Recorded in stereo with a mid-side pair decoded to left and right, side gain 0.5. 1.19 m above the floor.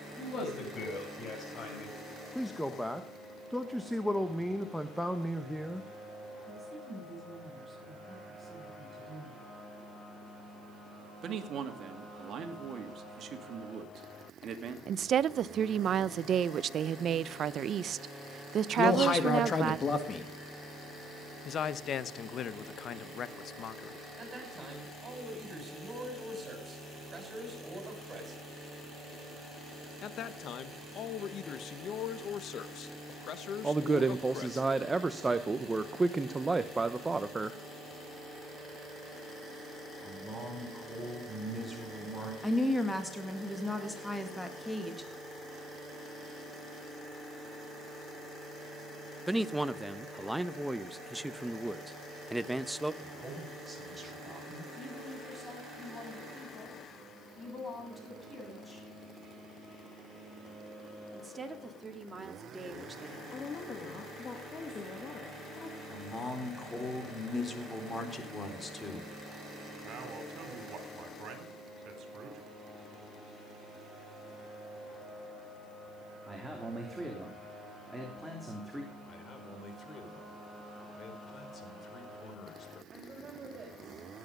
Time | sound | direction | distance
0.2 | a man speaking | 45° left | 6 m
2.4 | a man speaking | 5° left | 1.2 m
6.5 | a woman speaking | 5° right | 9 m
11.2 | a man speaking | 55° right | 2 m
14.9 | a woman speaking | 55° right | 0.6 m
18.8 | a man speaking | 40° left | 1.8 m
21.4 | a man speaking | 55° left | 0.8 m
24.2 | a man speaking | 30° right | 8 m
30.0 | a man speaking | 60° left | 1.1 m
33.6 | a man speaking | 20° right | 0.9 m
40.0 | a man speaking | straight ahead | 5 m
42.4 | a woman speaking | 10° left | 2 m
49.3 | a man speaking | 5° right | 0.9 m
53.0 | a man speaking | 10° right | 6 m
54.8 | a woman speaking | 20° left | 8.5 m
61.1 | a woman speaking | 20° right | 3 m
63.3 | a woman speaking | 45° left | 2 m
65.9 | a man speaking | 25° left | 3.5 m
69.8 | a man speaking | 60° right | 3 m
76.3 | a man speaking | 5° right | 3 m
79.0 | a man speaking | 45° left | 4 m
82.9 | a woman speaking | 30° right | 5.5 m